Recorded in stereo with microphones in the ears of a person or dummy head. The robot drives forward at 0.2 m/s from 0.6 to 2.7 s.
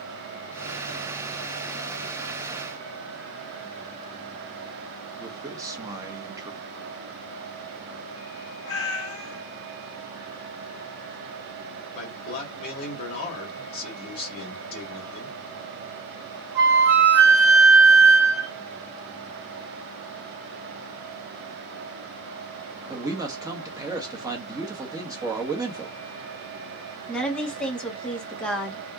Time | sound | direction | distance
5.2 | a man speaking | 15° right (ahead or behind) | 0.9 m
8.7 | a cat meowing | 25° left (ahead or behind) | 2.5 m
11.9 | a man speaking | 50° left (ahead or behind) | 1.9 m
16.6 | a flute | 10° right (ahead or behind) | 1.0 m
22.9 | a man speaking | 15° right (ahead or behind) | 1.1 m
27.1 | a woman speaking | 5° left (ahead or behind) | 1.3 m